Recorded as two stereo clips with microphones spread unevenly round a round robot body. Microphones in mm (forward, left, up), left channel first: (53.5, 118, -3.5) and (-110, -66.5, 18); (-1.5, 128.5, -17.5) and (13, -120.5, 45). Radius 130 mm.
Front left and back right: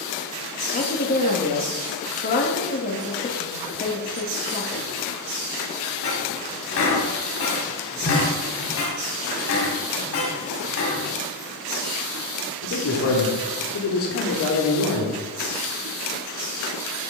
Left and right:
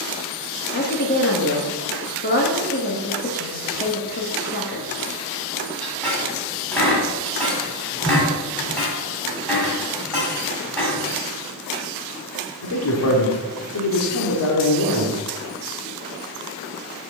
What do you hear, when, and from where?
0.7 s a woman speaking: 80° left, 1.4 m
5.8 s a squeak: 5° left, 2.0 m
12.6 s a man speaking: 75° left, 1.6 m